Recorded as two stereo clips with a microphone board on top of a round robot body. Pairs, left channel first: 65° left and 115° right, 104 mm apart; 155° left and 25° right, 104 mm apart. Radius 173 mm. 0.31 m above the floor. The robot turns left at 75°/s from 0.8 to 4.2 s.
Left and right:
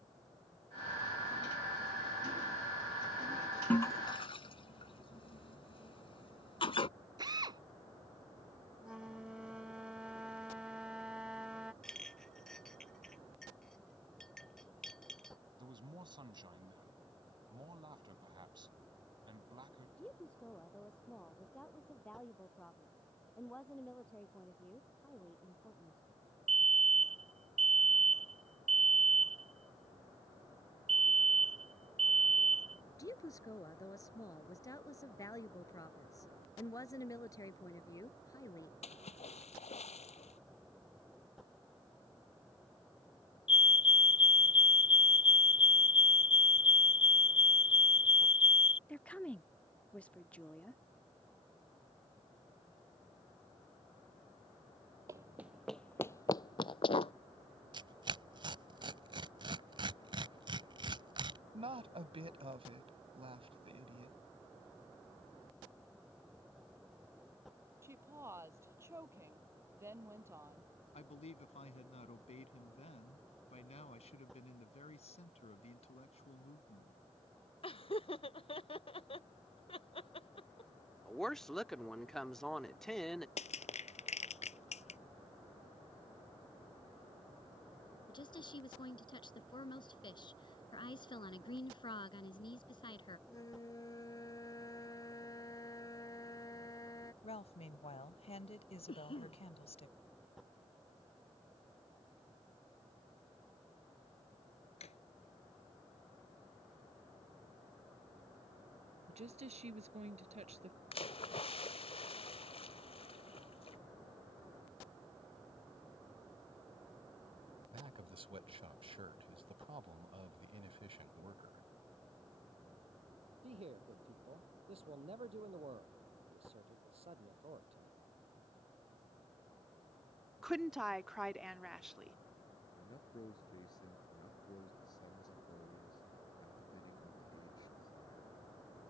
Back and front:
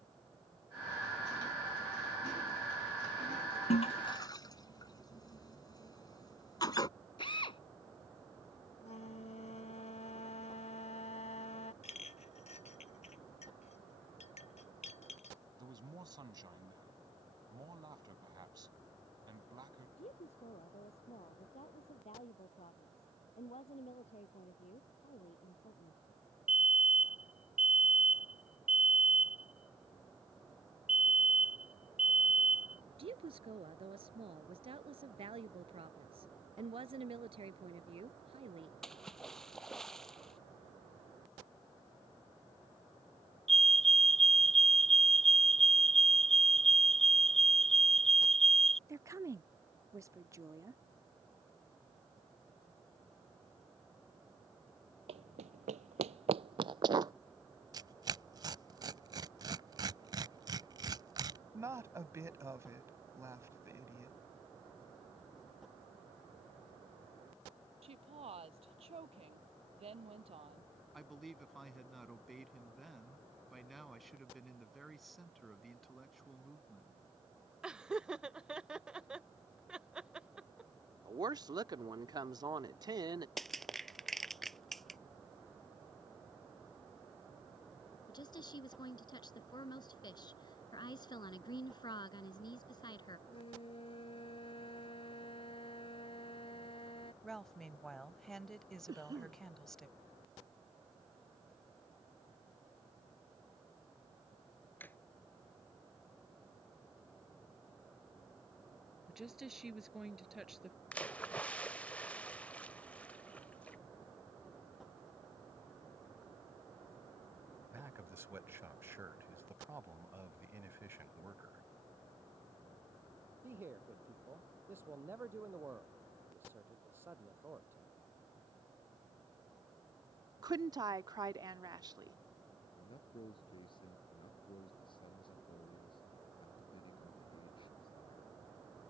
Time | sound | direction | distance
3.7 | a toilet flushing | 140° left | ?
7.2 | a drill | 165° right | ?
8.8 | a flute | 165° left | ?
11.8 | a clink | 150° left | ?
15.6 | a man speaking | 70° right | ?
20.0 | a woman speaking | 145° left | ?
26.5 | a fire alarm | 100° right | ?
33.0 | a woman speaking | 10° left | ?
38.8 | a splash | 70° left | ?
43.5 | a fire alarm | 75° left | ?
48.9 | a woman speaking | straight ahead | ?
55.1 | running footsteps | 50° right | ?
57.7 | tearing paper | 70° right | ?
61.5 | a woman speaking | 85° right | ?
67.8 | a woman speaking | 50° right | ?
70.9 | a man speaking | 70° left | ?
77.6 | laughter | 60° left | ?
81.0 | a woman speaking | 15° right | ?
83.4 | crushing | 70° left | ?
88.1 | a woman speaking | 110° left | ?
93.3 | a flute | 125° left | ?
97.2 | a woman speaking | 70° left | ?
98.9 | a cough | 30° left | ?
104.8 | a drawer | 85° left | ?
109.1 | a woman speaking | 110° right | ?
110.9 | a splash | 80° left | ?
117.7 | a man speaking | 90° right | ?
123.4 | a man speaking | 90° right | ?
130.4 | a woman speaking | 30° right | ?
132.8 | a man speaking | 115° left | ?